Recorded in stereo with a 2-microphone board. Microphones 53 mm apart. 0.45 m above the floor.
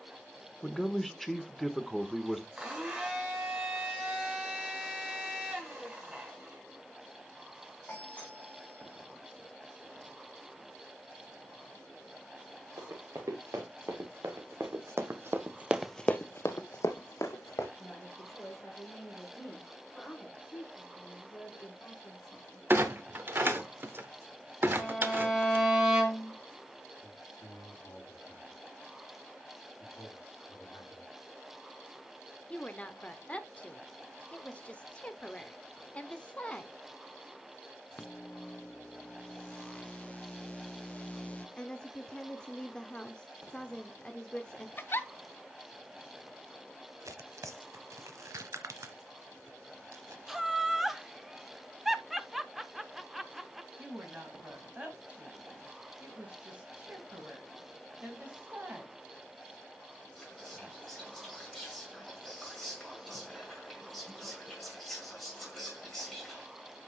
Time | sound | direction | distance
0.6 | a man speaking | centre (ahead or behind) | 1.1 m
2.6 | a blender | 15° right (ahead or behind) | 2 m
7.9 | a doorbell | 30° left (ahead or behind) | 4 m
12.8 | running footsteps | 70° right (ahead or behind) | 3 m
17.8 | a woman speaking | 10° left (ahead or behind) | 5.5 m
22.7 | a clunk | 45° right (ahead or behind) | 0.9 m
24.8 | a violin | 5° right (ahead or behind) | 2 m
27.0 | a man speaking | 45° left (ahead or behind) | 4.5 m
32.5 | a woman speaking | 25° left (ahead or behind) | 0.9 m
38.0 | a microwave | 25° left (ahead or behind) | 0.5 m
41.6 | a woman speaking | 15° left (ahead or behind) | 0.7 m
44.8 | a giggle | 40° left (ahead or behind) | 0.6 m
47.0 | tearing paper | 75° right (ahead or behind) | 0.8 m
50.3 | laughter | 5° right (ahead or behind) | 0.7 m
53.8 | a woman speaking | 25° right (ahead or behind) | 3.5 m
60.2 | whispering | 5° left (ahead or behind) | 5 m